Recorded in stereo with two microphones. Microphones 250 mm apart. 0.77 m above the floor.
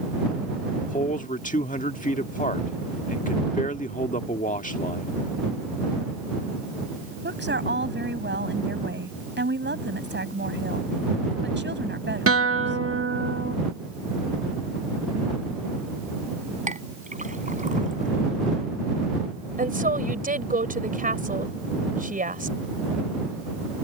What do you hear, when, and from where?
0.8 s a man speaking: 35° left (ahead or behind)
7.2 s a woman speaking: 50° right (ahead or behind)
12.3 s a guitar: 65° right (ahead or behind)
16.7 s a clink: 30° right (ahead or behind)
19.6 s a woman speaking: 35° right (ahead or behind)